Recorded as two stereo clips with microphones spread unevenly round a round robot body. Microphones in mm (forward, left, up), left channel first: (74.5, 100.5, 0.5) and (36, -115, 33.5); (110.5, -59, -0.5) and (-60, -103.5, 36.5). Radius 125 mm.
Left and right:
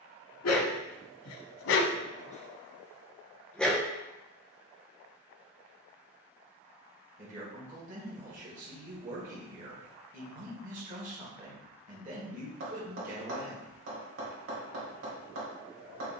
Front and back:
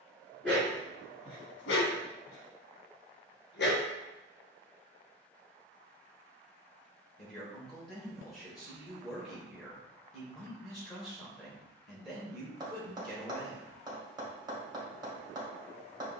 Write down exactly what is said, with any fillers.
If your Uncle Daniel should see you working here, he might mistrust something, and then you couldn't get away.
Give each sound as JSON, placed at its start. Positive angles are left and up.
{"t": 0.4, "sound": "a dog barking", "azimuth_deg": 105, "distance_m": 0.9}
{"t": 7.2, "sound": "a man speaking", "azimuth_deg": -60, "distance_m": 1.4}
{"t": 12.6, "sound": "tapping", "azimuth_deg": -95, "distance_m": 1.9}